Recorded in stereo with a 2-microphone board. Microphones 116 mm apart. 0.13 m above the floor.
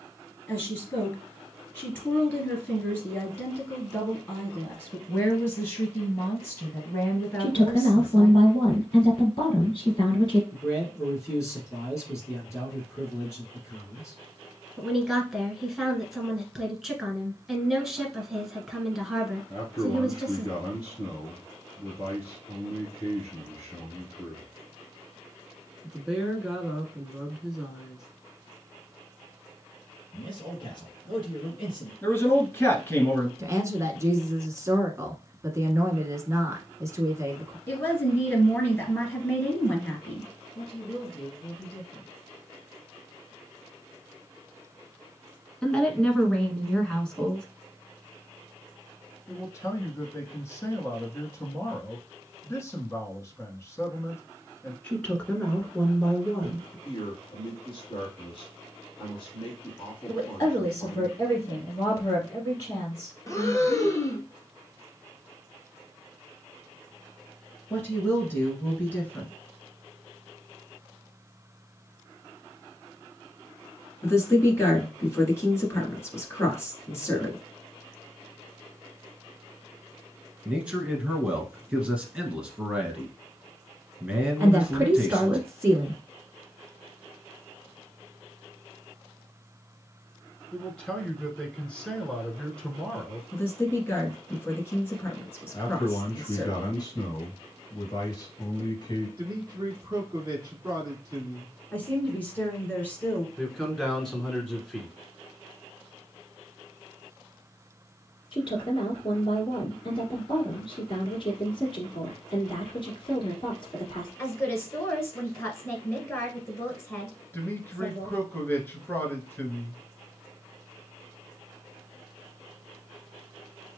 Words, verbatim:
As she spoke, she twirled in her fingers the identical double eyeglass. But where was the shrieking monster that ran without She took them out one by one, and at the bottom she found what she... Grant or refuse supplies was the undoubted privilege of the commons. But when he got there, he found that someone had played a trick on him, and no ship of his had come into harbor. After so lunch, he was just we got on snow, with ice only occasionally showing through. The bear got up and rubbed his eyes. Miss Oldcastle, go to your room instantly. There was an old cat came over. To answer that, Jesus is historical, but the anointed is not, is to evade the court. It was indeed a morning that might have made anyone happy. What you will do will be different. And that it never rained in your household. It will tell you that they can sail out of here tomorrow, disembowel a Spanish settlement, and she took them out one by one. Here, amid this darkness, I must make the awful It would utterly subvert everything and rob her of every chance. What you will do will be different. The sleepy guard before the king's apartments was cross and surly. Nature in her wealth gives us endless variety. Man and that pretty scarlet ceiling. It will tell you that they can sail out of here tomorrow. The sleepy guard before the king's apartments was cross. After lunch, we got on snow, with ice only occasionally. Dmitri Prokofiev brought it to me. I seem to be staring there still. We've come down some hundreds of feet. She took them out one by one, and at the bottom she found what she had been searching for, and that which had filled her thoughts for the past... As good as Thor's when he caught Snake Midgard with the bullock's head. Dmitri Prokofiev brought it to me.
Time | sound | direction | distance
0.5 | a woman speaking | 20° left (ahead or behind) | 2 m
5.1 | a woman speaking | 20° left (ahead or behind) | 1.7 m
7.4 | a woman speaking | 40° left (ahead or behind) | 2.5 m
10.5 | a man speaking | 25° left (ahead or behind) | 1.9 m
14.8 | a woman speaking | 5° right (ahead or behind) | 1.4 m
19.5 | a man speaking | 25° left (ahead or behind) | 2.0 m
25.8 | a woman speaking | 5° right (ahead or behind) | 1.3 m
30.1 | a man speaking | 40° left (ahead or behind) | 2 m
32.0 | a man speaking | 20° left (ahead or behind) | 1.5 m
33.4 | a woman speaking | 25° right (ahead or behind) | 1.1 m
37.7 | a woman speaking | 20° left (ahead or behind) | 2 m
40.5 | a woman speaking | 50° left (ahead or behind) | 2.5 m
45.6 | a woman speaking | 5° left (ahead or behind) | 1.1 m
49.3 | a man speaking | 25° left (ahead or behind) | 1.1 m
54.8 | a woman speaking | 10° left (ahead or behind) | 1.3 m
56.9 | a man speaking | 40° left (ahead or behind) | 2 m
60.1 | a woman speaking | 30° left (ahead or behind) | 2 m
63.3 | breathing | 25° left (ahead or behind) | 0.7 m
67.7 | a woman speaking | 20° left (ahead or behind) | 1.9 m
74.0 | a woman speaking | 25° left (ahead or behind) | 1.5 m
80.5 | a man speaking | 10° right (ahead or behind) | 1.4 m
84.4 | a woman speaking | 20° right (ahead or behind) | 1.1 m
90.5 | a man speaking | 10° left (ahead or behind) | 1.2 m
93.3 | a woman speaking | 20° left (ahead or behind) | 1.1 m
95.5 | a man speaking | 35° left (ahead or behind) | 1.8 m
99.2 | a man speaking | 20° right (ahead or behind) | 1.9 m
101.7 | a woman speaking | 15° left (ahead or behind) | 1.3 m
103.4 | a man speaking | 5° left (ahead or behind) | 1.2 m
108.3 | a woman speaking | 45° left (ahead or behind) | 2 m
114.2 | a woman speaking | 20° left (ahead or behind) | 1.5 m
117.3 | a man speaking | 15° left (ahead or behind) | 1.4 m